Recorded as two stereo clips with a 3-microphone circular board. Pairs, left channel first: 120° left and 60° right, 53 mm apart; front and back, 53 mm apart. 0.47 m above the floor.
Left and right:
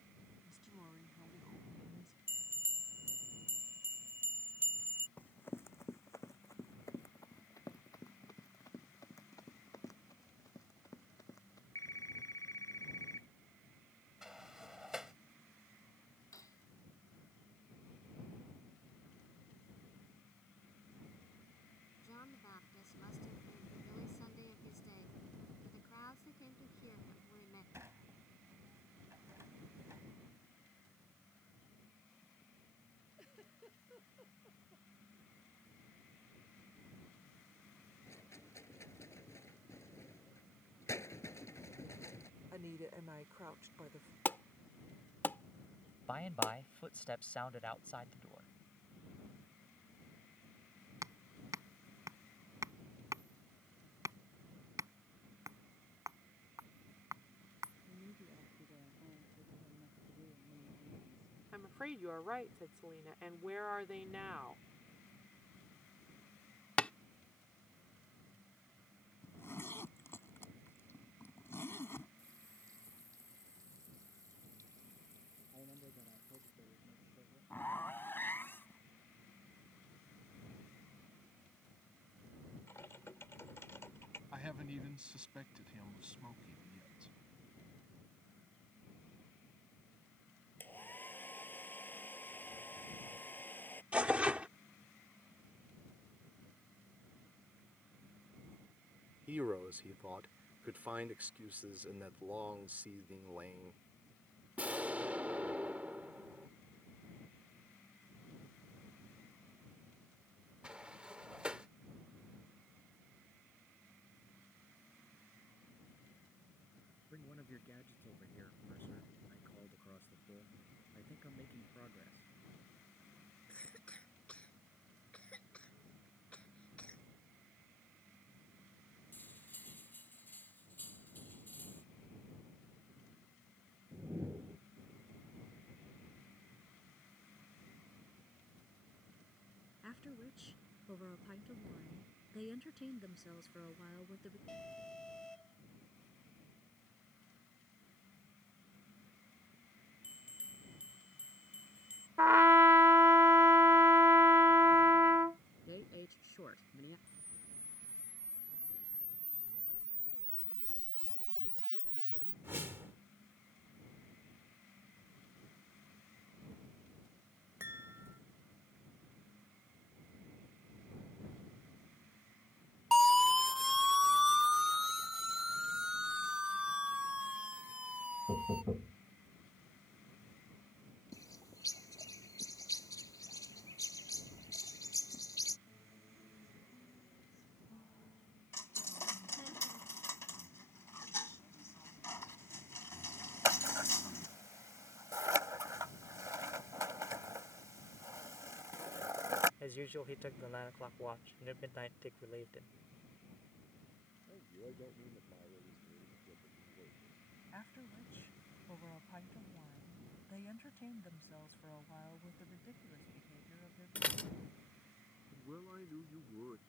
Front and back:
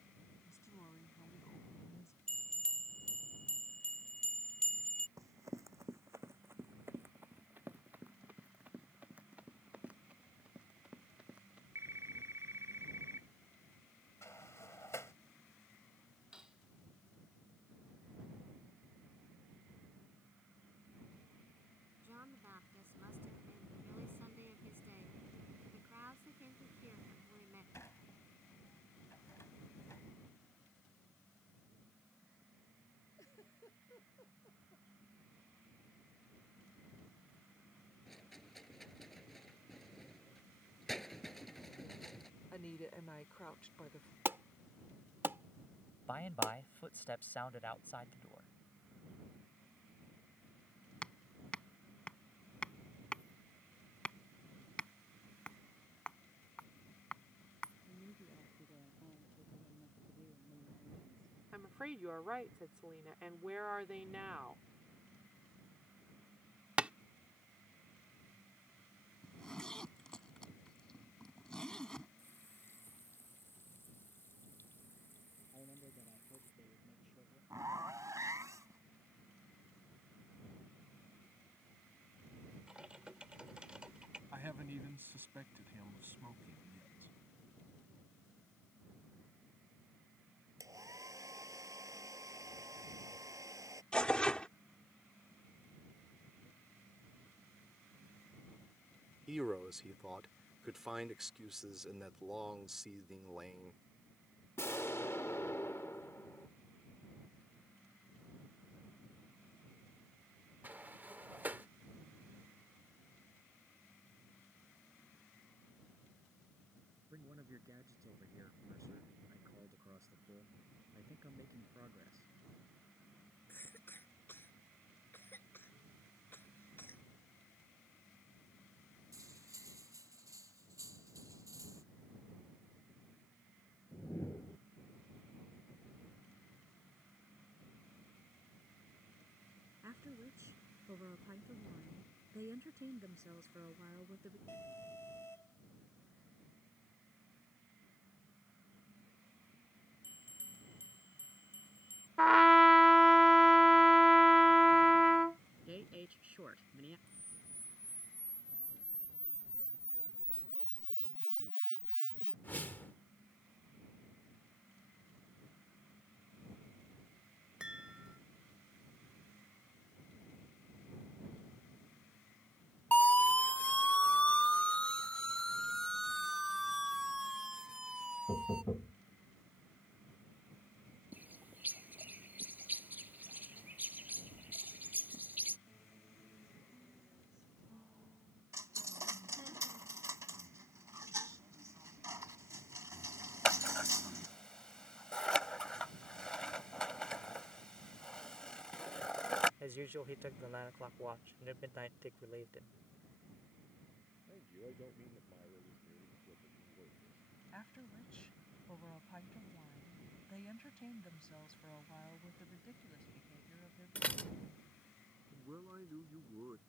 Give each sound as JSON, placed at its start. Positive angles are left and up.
{"t": 0.5, "sound": "a woman speaking", "azimuth_deg": 25}
{"t": 2.3, "sound": "a bell", "azimuth_deg": -75}
{"t": 5.2, "sound": "running footsteps", "azimuth_deg": 175}
{"t": 11.8, "sound": "a phone ringing", "azimuth_deg": 145}
{"t": 14.2, "sound": "a sliding door", "azimuth_deg": 20}
{"t": 16.3, "sound": "cutlery clinking", "azimuth_deg": 100}
{"t": 22.0, "sound": "a woman speaking", "azimuth_deg": 130}
{"t": 27.7, "sound": "a sliding door", "azimuth_deg": -30}
{"t": 33.2, "sound": "a giggle", "azimuth_deg": 15}
{"t": 38.1, "sound": "a rattle", "azimuth_deg": 85}
{"t": 42.5, "sound": "a woman speaking", "azimuth_deg": -65}
{"t": 44.2, "sound": "an alarm", "azimuth_deg": 155}
{"t": 46.1, "sound": "a man speaking", "azimuth_deg": 55}
{"t": 51.0, "sound": "hammering", "azimuth_deg": -70}
{"t": 57.9, "sound": "a woman speaking", "azimuth_deg": -80}
{"t": 61.5, "sound": "a woman speaking", "azimuth_deg": -125}
{"t": 66.8, "sound": "tapping", "azimuth_deg": 150}
{"t": 69.2, "sound": "a zipper", "azimuth_deg": 75}
{"t": 72.2, "sound": "a running tap", "azimuth_deg": -50}
{"t": 75.5, "sound": "a man speaking", "azimuth_deg": -90}
{"t": 77.5, "sound": "a zipper", "azimuth_deg": 170}
{"t": 82.7, "sound": "typing on a keyboard", "azimuth_deg": 115}
{"t": 84.3, "sound": "a man speaking", "azimuth_deg": -130}
{"t": 90.6, "sound": "a hair dryer", "azimuth_deg": 175}
{"t": 93.9, "sound": "tearing paper", "azimuth_deg": -40}
{"t": 99.3, "sound": "a man speaking", "azimuth_deg": -100}
{"t": 104.6, "sound": "an explosion", "azimuth_deg": -5}
{"t": 110.6, "sound": "a sliding door", "azimuth_deg": -130}
{"t": 117.1, "sound": "a man speaking", "azimuth_deg": 170}
{"t": 123.5, "sound": "a cough", "azimuth_deg": 50}
{"t": 129.1, "sound": "cutlery clinking", "azimuth_deg": 175}
{"t": 133.9, "sound": "a whoosh", "azimuth_deg": -30}
{"t": 139.8, "sound": "a woman speaking", "azimuth_deg": -150}
{"t": 144.5, "sound": "an alarm", "azimuth_deg": 40}
{"t": 150.0, "sound": "a bell", "azimuth_deg": -135}
{"t": 152.2, "sound": "a trumpet", "azimuth_deg": -95}
{"t": 155.7, "sound": "a woman speaking", "azimuth_deg": 115}
{"t": 157.1, "sound": "a camera shutter", "azimuth_deg": -80}
{"t": 162.4, "sound": "a whoosh", "azimuth_deg": -40}
{"t": 167.6, "sound": "a chime", "azimuth_deg": -105}
{"t": 172.9, "sound": "a siren", "azimuth_deg": 40}
{"t": 178.3, "sound": "knocking", "azimuth_deg": -30}
{"t": 181.1, "sound": "a bird", "azimuth_deg": 120}
{"t": 185.7, "sound": "a guitar", "azimuth_deg": 100}
{"t": 188.5, "sound": "a dropped coin", "azimuth_deg": 160}
{"t": 193.4, "sound": "scissors", "azimuth_deg": -75}
{"t": 199.6, "sound": "a man speaking", "azimuth_deg": 160}
{"t": 204.3, "sound": "a man speaking", "azimuth_deg": 120}
{"t": 207.5, "sound": "a woman speaking", "azimuth_deg": 70}
{"t": 213.9, "sound": "dishes clattering", "azimuth_deg": 60}
{"t": 215.3, "sound": "a man speaking", "azimuth_deg": -135}